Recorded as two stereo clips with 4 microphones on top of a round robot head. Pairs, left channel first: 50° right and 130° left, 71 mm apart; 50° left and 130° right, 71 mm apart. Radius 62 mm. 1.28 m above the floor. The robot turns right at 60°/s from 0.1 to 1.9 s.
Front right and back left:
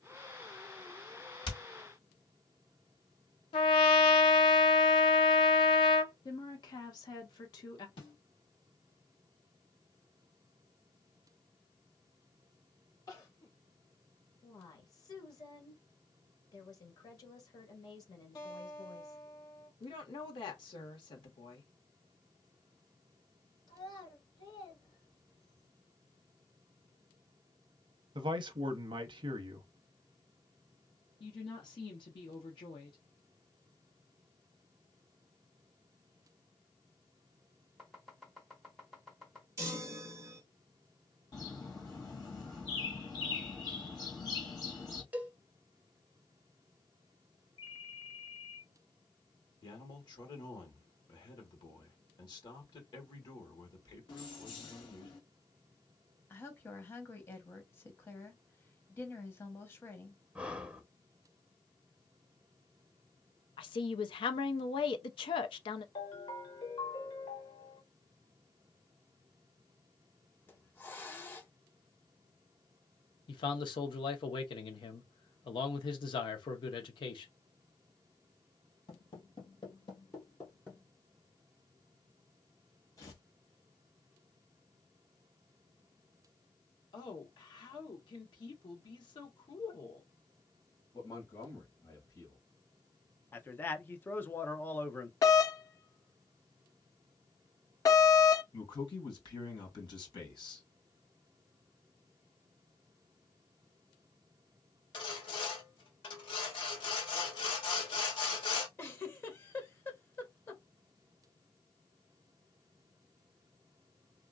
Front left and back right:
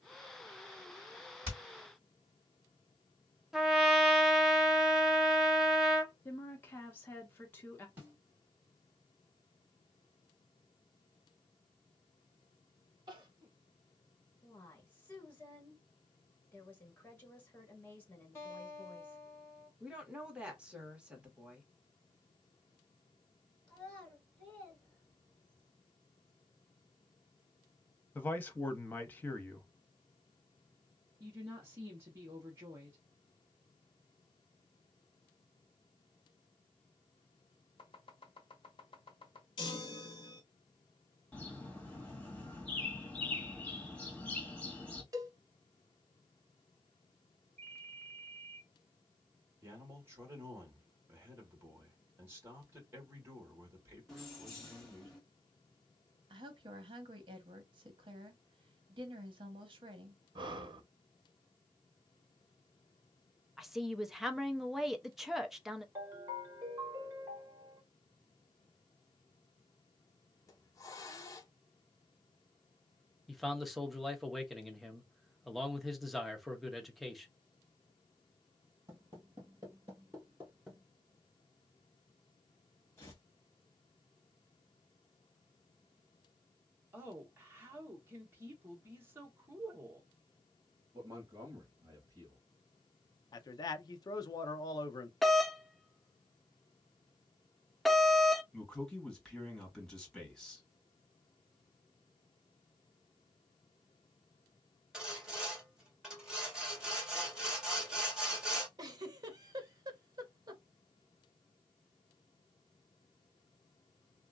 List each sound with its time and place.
1.4 s hammering: 65° right, 2 m; by 1.6 s 55° right, 2 m
3.5 s a trumpet: 45° right, 0.7 m
6.2 s a woman speaking: 15° right, 1.2 m
8.0 s a snare drum: 65° right, 1.8 m
13.1 s crying: 95° right, 0.9 m
14.4 s a woman speaking: 15° right, 1.5 m
18.4 s a guitar: 10° right, 1.3 m
19.8 s a woman speaking: 55° right, 1.4 m
23.7 s a child speaking: 30° right, 1.7 m
28.1 s a man speaking: 120° left, 0.6 m
31.2 s a woman speaking: 70° right, 0.9 m
37.8 s chopping: 40° left, 1.1 m
39.6 s a chime: 80° left, 0.9 m
41.3 s a bird: 20° right, 1.8 m
45.1 s a cowbell: 165° right, 0.9 m
47.6 s a ringtone: 35° right, 1.9 m
49.6 s a man speaking: 75° right, 1.5 m
54.1 s keys jangling: 35° right, 1.3 m
56.3 s a woman speaking: 110° right, 0.9 m
60.4 s breathing: 155° right, 0.6 m
63.6 s a woman speaking: 45° right, 0.6 m
66.0 s a ringtone: 75° right, 1.8 m
70.4 s a hiss: 10° left, 1.1 m
73.3 s a man speaking: 40° right, 0.9 m
78.9 s footsteps: 85° right, 2 m
83.0 s tearing paper: 10° right, 1.0 m
86.9 s a woman speaking: 70° right, 1.2 m
90.9 s a man speaking: 90° right, 1.5 m
93.3 s a man speaking: 15° left, 0.6 m
95.2 s a doorbell: 35° right, 0.6 m
98.5 s a man speaking: 30° right, 2 m
104.9 s sawing: 50° right, 1.8 m
108.8 s a giggle: 105° right, 1.0 m